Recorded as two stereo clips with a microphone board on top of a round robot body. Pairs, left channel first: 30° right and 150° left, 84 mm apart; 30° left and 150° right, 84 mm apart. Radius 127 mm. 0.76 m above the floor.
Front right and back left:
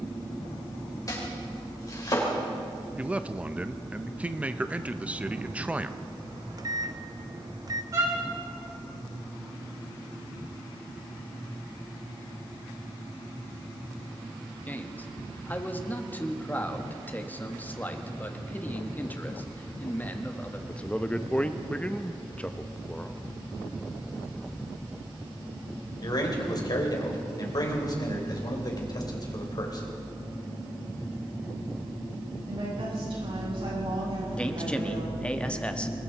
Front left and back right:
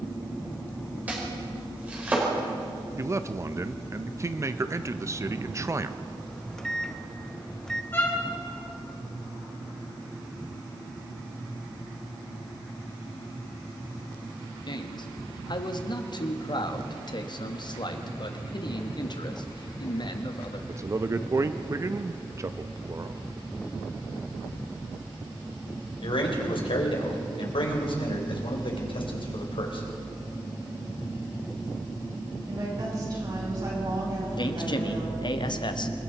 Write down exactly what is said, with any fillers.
He left London, and the Kingmaker entered the city in triumph. Gaines, I was not too proud to take some slight but pitying interest in men of other... That's another good point, Wigan, chuckled Quarrel. Your agent was carried out, and Brigham was entered as one of the contestants for the purse. In my best times, I long after... Gaines Jimmy, A S S.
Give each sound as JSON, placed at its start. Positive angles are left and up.
{"t": 1.1, "sound": "chopping", "azimuth_deg": -80, "distance_m": 4.5}
{"t": 3.0, "sound": "a man speaking", "azimuth_deg": -145, "distance_m": 1.1}
{"t": 6.3, "sound": "a microwave", "azimuth_deg": 115, "distance_m": 0.9}
{"t": 7.9, "sound": "a violin", "azimuth_deg": 95, "distance_m": 5.0}
{"t": 14.7, "sound": "a man speaking", "azimuth_deg": 35, "distance_m": 1.9}
{"t": 20.7, "sound": "a man speaking", "azimuth_deg": -105, "distance_m": 0.8}
{"t": 26.0, "sound": "a man speaking", "azimuth_deg": 15, "distance_m": 4.0}
{"t": 32.5, "sound": "a woman speaking", "azimuth_deg": 170, "distance_m": 8.0}
{"t": 34.4, "sound": "a man speaking", "azimuth_deg": 45, "distance_m": 1.6}